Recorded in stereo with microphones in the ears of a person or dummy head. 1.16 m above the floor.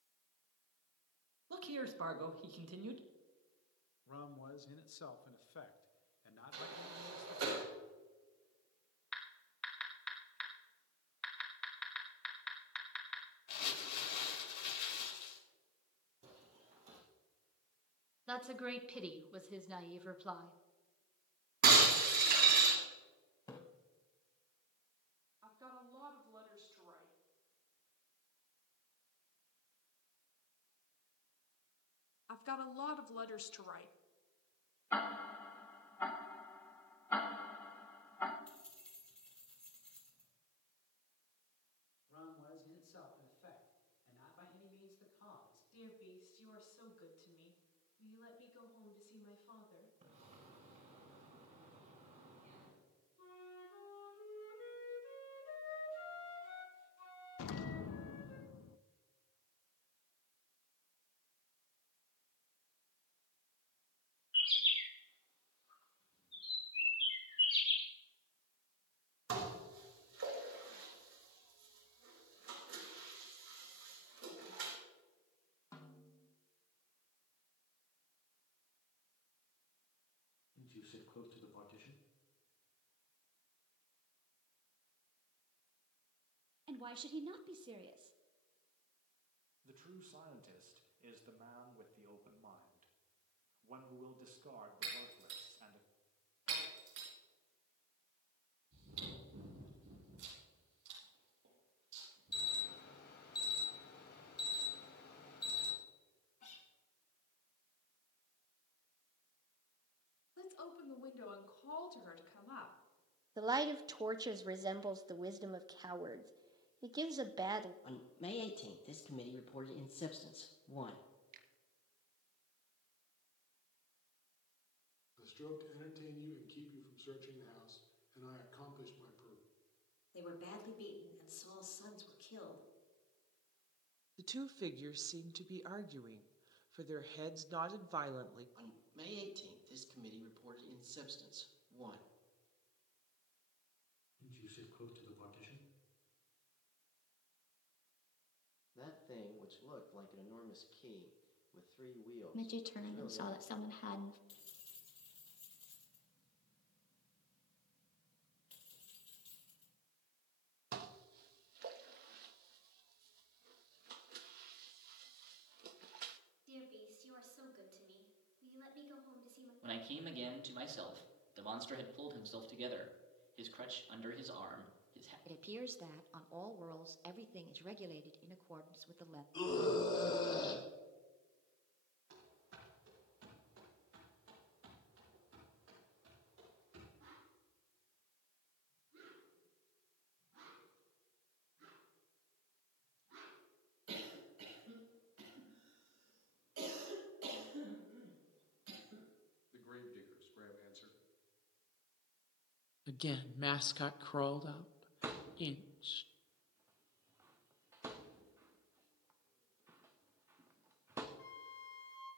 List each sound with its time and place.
1.5 s a man speaking: 75° right (ahead or behind), 1.7 m
4.1 s a man speaking: 80° left, 1.0 m
6.5 s a sliding door: 80° right, 6 m
9.1 s typing on a keyboard: 10° left (ahead or behind), 2.5 m
13.5 s crumpling: 55° left (ahead or behind), 6.5 m
16.2 s footsteps: 30° right (ahead or behind), 2 m
18.3 s a woman speaking: 10° right (ahead or behind), 1.1 m
21.6 s breaking glass: 50° right (ahead or behind), 6 m
23.5 s a splash: 15° left (ahead or behind), 1.8 m
25.4 s a woman speaking: 15° right (ahead or behind), 3 m
32.3 s a woman speaking: 80° left, 0.9 m
34.9 s ticking: 15° left (ahead or behind), 2.5 m
38.5 s keys jangling: 5° left (ahead or behind), 4 m
42.1 s a man speaking: 85° left, 3 m
45.7 s a woman speaking: 85° left, 7.5 m
50.0 s a splash: 35° right (ahead or behind), 4.5 m
53.2 s a flute: 75° left (ahead or behind), 5.5 m
57.4 s an explosion: 75° left (ahead or behind), 0.6 m
64.3 s a bird: 30° left (ahead or behind), 2.5 m
69.3 s dishes clattering: 70° right (ahead or behind), 3.5 m
75.7 s a snare drum: 20° left (ahead or behind), 1.3 m
80.5 s a man speaking: 60° left (ahead or behind), 1.4 m
86.7 s a woman speaking: 20° right (ahead or behind), 0.6 m
89.6 s a man speaking: 35° right (ahead or behind), 1.6 m
94.8 s breaking glass: 70° right (ahead or behind), 5 m
98.7 s chewing: 75° right (ahead or behind), 7.5 m
102.3 s an alarm: 55° left (ahead or behind), 3 m
106.4 s a guitar: 55° left (ahead or behind), 4.5 m
110.4 s a woman speaking: 80° left, 2.5 m
113.4 s a woman speaking: 15° right (ahead or behind), 0.5 m
117.8 s a man speaking: 30° left (ahead or behind), 0.8 m
121.3 s a finger snap: 50° right (ahead or behind), 1.4 m
125.2 s a man speaking: 20° left (ahead or behind), 3.5 m
130.1 s a woman speaking: 75° left (ahead or behind), 3 m
134.2 s a woman speaking: 25° right (ahead or behind), 0.5 m
138.6 s a man speaking: 25° right (ahead or behind), 1.7 m
144.2 s a man speaking: 50° left (ahead or behind), 5 m
148.8 s a man speaking: 20° left (ahead or behind), 1.0 m
152.3 s a woman speaking: 45° left (ahead or behind), 1.4 m
154.3 s keys jangling: 30° left (ahead or behind), 5.5 m
160.7 s dishes clattering: 55° right (ahead or behind), 0.8 m
166.5 s a woman speaking: 85° right, 3.5 m
169.6 s a man speaking: 45° right (ahead or behind), 2.5 m
175.2 s a woman speaking: 15° right (ahead or behind), 0.6 m
179.3 s a scream: 30° left (ahead or behind), 5.5 m
182.1 s running footsteps: 65° right (ahead or behind), 3.5 m; by 186.9 s 80° right, 7 m
187.0 s a whoosh: 70° right (ahead or behind), 3 m
193.9 s a cough: 85° right, 7.5 m
199.5 s a man speaking: 65° left (ahead or behind), 2.5 m
202.9 s a woman speaking: 25° left (ahead or behind), 0.5 m
205.0 s a thud: 10° right (ahead or behind), 1.0 m
211.2 s a flute: 65° left (ahead or behind), 5 m